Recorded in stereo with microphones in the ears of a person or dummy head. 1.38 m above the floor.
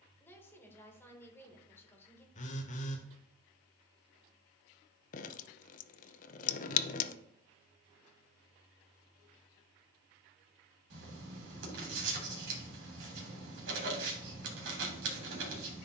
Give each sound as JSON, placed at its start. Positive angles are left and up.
{"t": 0.2, "sound": "a woman speaking", "side_deg": 10, "distance_m": 1.7}
{"t": 2.4, "sound": "a phone buzzing", "side_deg": 40, "distance_m": 0.9}
{"t": 5.1, "sound": "dripping", "side_deg": 45, "distance_m": 0.6}
{"t": 10.9, "sound": "writing", "side_deg": -70, "distance_m": 3.0}